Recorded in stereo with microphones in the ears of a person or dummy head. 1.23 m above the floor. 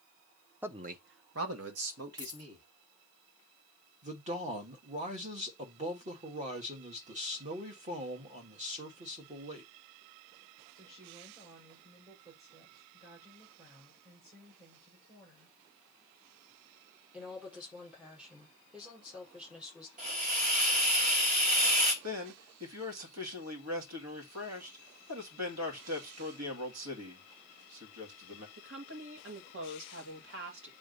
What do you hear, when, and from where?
0.6 s a man speaking: 10° right (ahead or behind), 0.5 m; by 2.6 s 80° right, 2.5 m
2.2 s a dropped coin: 25° right (ahead or behind), 1.7 m
4.0 s a man speaking: 35° right (ahead or behind), 1.7 m
10.7 s a woman speaking: 30° right (ahead or behind), 4 m
17.1 s a woman speaking: 10° right (ahead or behind), 4 m
20.0 s a hiss: 40° right (ahead or behind), 1.4 m
22.0 s a man speaking: 80° right, 2 m
28.6 s a woman speaking: 60° right (ahead or behind), 2 m